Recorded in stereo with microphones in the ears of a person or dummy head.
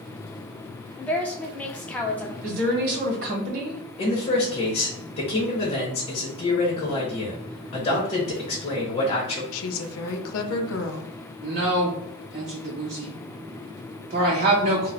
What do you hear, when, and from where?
1.0 s a woman speaking: 10° left (ahead or behind), 0.5 m
2.4 s a woman speaking: 65° right (ahead or behind), 1.0 m
4.0 s a man speaking: 30° left (ahead or behind), 0.8 m
9.5 s a woman speaking: 75° left (ahead or behind), 0.6 m
11.4 s a woman speaking: 35° right (ahead or behind), 0.6 m